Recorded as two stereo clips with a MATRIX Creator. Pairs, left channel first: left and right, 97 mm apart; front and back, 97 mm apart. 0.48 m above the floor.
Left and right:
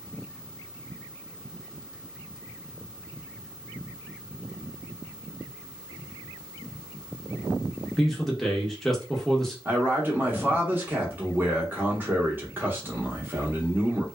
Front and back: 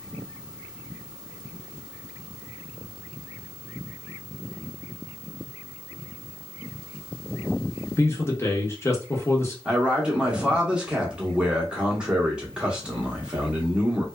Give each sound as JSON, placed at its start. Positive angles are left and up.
{"t": 8.0, "sound": "a man speaking", "azimuth_deg": 10, "distance_m": 0.7}
{"t": 9.7, "sound": "a man speaking", "azimuth_deg": -115, "distance_m": 0.8}